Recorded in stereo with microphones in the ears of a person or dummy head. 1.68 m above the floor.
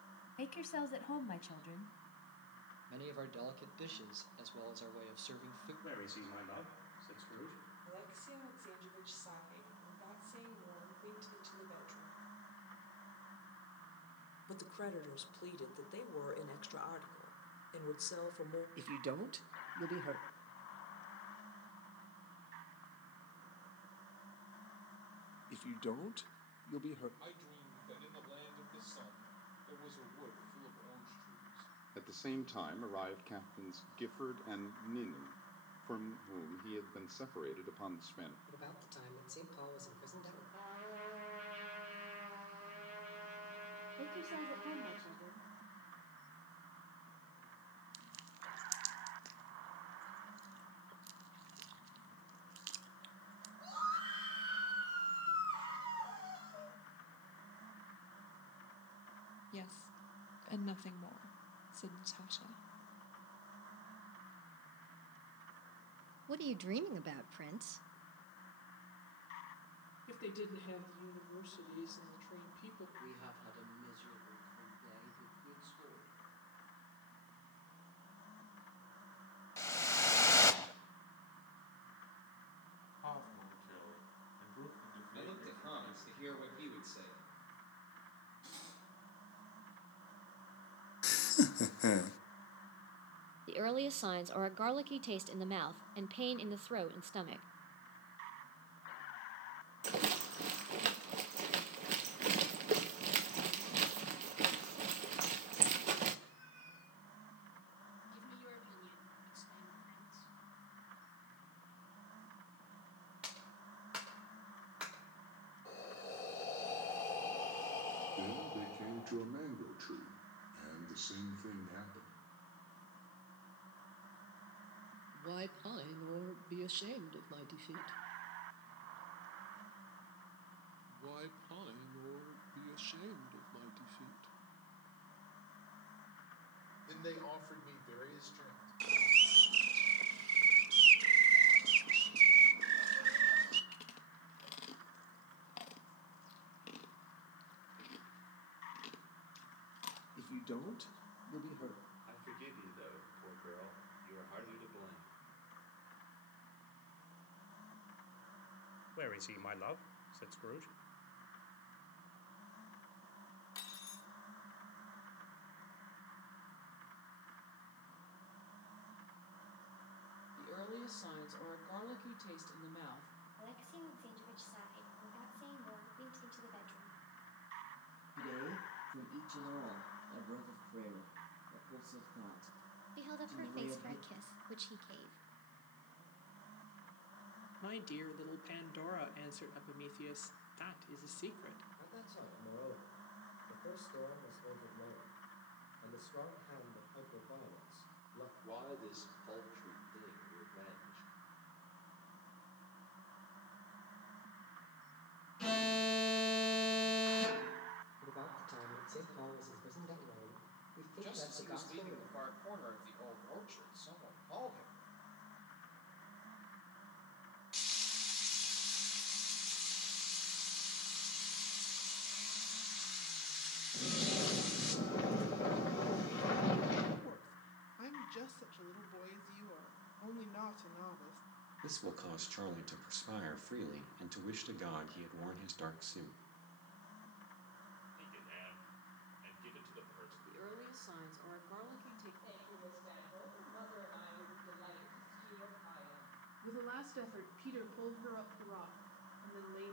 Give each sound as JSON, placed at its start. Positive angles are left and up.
{"t": 0.4, "sound": "a woman speaking", "side_deg": 50, "distance_m": 0.8}
{"t": 2.9, "sound": "a man speaking", "side_deg": -65, "distance_m": 1.4}
{"t": 5.8, "sound": "a man speaking", "side_deg": 25, "distance_m": 4.5}
{"t": 7.8, "sound": "a woman speaking", "side_deg": -40, "distance_m": 8.5}
{"t": 14.5, "sound": "a woman speaking", "side_deg": 60, "distance_m": 1.7}
{"t": 18.8, "sound": "a man speaking", "side_deg": -50, "distance_m": 1.0}
{"t": 25.5, "sound": "a man speaking", "side_deg": 35, "distance_m": 0.6}
{"t": 27.2, "sound": "a man speaking", "side_deg": -30, "distance_m": 3.5}
{"t": 31.9, "sound": "a man speaking", "side_deg": 0, "distance_m": 0.6}
{"t": 38.5, "sound": "a man speaking", "side_deg": 30, "distance_m": 5.5}
{"t": 40.5, "sound": "a trumpet", "side_deg": -45, "distance_m": 7.0}
{"t": 44.0, "sound": "a woman speaking", "side_deg": -80, "distance_m": 3.0}
{"t": 47.9, "sound": "crushing", "side_deg": -70, "distance_m": 0.6}
{"t": 53.6, "sound": "a scream", "side_deg": -30, "distance_m": 5.0}
{"t": 59.5, "sound": "a woman speaking", "side_deg": 40, "distance_m": 0.7}
{"t": 66.3, "sound": "a woman speaking", "side_deg": -60, "distance_m": 0.6}
{"t": 70.1, "sound": "a woman speaking", "side_deg": 65, "distance_m": 4.5}
{"t": 73.0, "sound": "a man speaking", "side_deg": -55, "distance_m": 5.0}
{"t": 79.6, "sound": "a whoosh", "side_deg": 15, "distance_m": 0.7}
{"t": 83.0, "sound": "a man speaking", "side_deg": 70, "distance_m": 1.6}
{"t": 85.1, "sound": "a man speaking", "side_deg": -50, "distance_m": 7.0}
{"t": 88.4, "sound": "cutlery clinking", "side_deg": -30, "distance_m": 8.5}
{"t": 91.0, "sound": "laughter", "side_deg": 80, "distance_m": 0.5}
{"t": 93.5, "sound": "a woman speaking", "side_deg": -35, "distance_m": 0.6}
{"t": 99.8, "sound": "a rattle", "side_deg": -45, "distance_m": 1.1}
{"t": 106.2, "sound": "a cat meowing", "side_deg": -35, "distance_m": 7.5}
{"t": 108.1, "sound": "a woman speaking", "side_deg": 60, "distance_m": 4.5}
{"t": 113.2, "sound": "a clap", "side_deg": -5, "distance_m": 5.5}
{"t": 115.7, "sound": "breathing", "side_deg": 20, "distance_m": 3.0}
{"t": 118.2, "sound": "a man speaking", "side_deg": -85, "distance_m": 4.5}
{"t": 125.1, "sound": "a woman speaking", "side_deg": -50, "distance_m": 1.4}
{"t": 130.9, "sound": "a woman speaking", "side_deg": -65, "distance_m": 0.8}
{"t": 136.9, "sound": "a man speaking", "side_deg": 25, "distance_m": 6.0}
{"t": 138.8, "sound": "a bird", "side_deg": -80, "distance_m": 0.9}
{"t": 143.7, "sound": "chewing", "side_deg": 40, "distance_m": 0.8}
{"t": 150.2, "sound": "a man speaking", "side_deg": 25, "distance_m": 2.0}
{"t": 152.1, "sound": "a man speaking", "side_deg": -55, "distance_m": 5.0}
{"t": 159.0, "sound": "a man speaking", "side_deg": 55, "distance_m": 0.7}
{"t": 163.6, "sound": "cutlery clinking", "side_deg": 20, "distance_m": 1.6}
{"t": 170.4, "sound": "a woman speaking", "side_deg": 25, "distance_m": 3.0}
{"t": 173.4, "sound": "a woman speaking", "side_deg": -10, "distance_m": 10.0}
{"t": 178.2, "sound": "a man speaking", "side_deg": -45, "distance_m": 2.5}
{"t": 183.0, "sound": "a woman speaking", "side_deg": -60, "distance_m": 1.2}
{"t": 187.6, "sound": "a woman speaking", "side_deg": 55, "distance_m": 1.3}
{"t": 191.8, "sound": "a man speaking", "side_deg": 60, "distance_m": 2.0}
{"t": 198.4, "sound": "a man speaking", "side_deg": -10, "distance_m": 4.0}
{"t": 205.4, "sound": "an alarm", "side_deg": 5, "distance_m": 2.5}
{"t": 208.0, "sound": "a man speaking", "side_deg": 5, "distance_m": 6.0}
{"t": 211.0, "sound": "a man speaking", "side_deg": 5, "distance_m": 6.5}
{"t": 217.5, "sound": "frying", "side_deg": 0, "distance_m": 3.5}
{"t": 223.7, "sound": "snoring", "side_deg": 15, "distance_m": 5.5}
{"t": 227.1, "sound": "a woman speaking", "side_deg": 40, "distance_m": 1.4}
{"t": 231.6, "sound": "a man speaking", "side_deg": -85, "distance_m": 1.7}
{"t": 238.0, "sound": "a man speaking", "side_deg": -60, "distance_m": 7.0}
{"t": 240.2, "sound": "a woman speaking", "side_deg": -55, "distance_m": 1.3}
{"t": 242.2, "sound": "a woman speaking", "side_deg": -30, "distance_m": 8.0}
{"t": 246.4, "sound": "a woman speaking", "side_deg": -75, "distance_m": 1.8}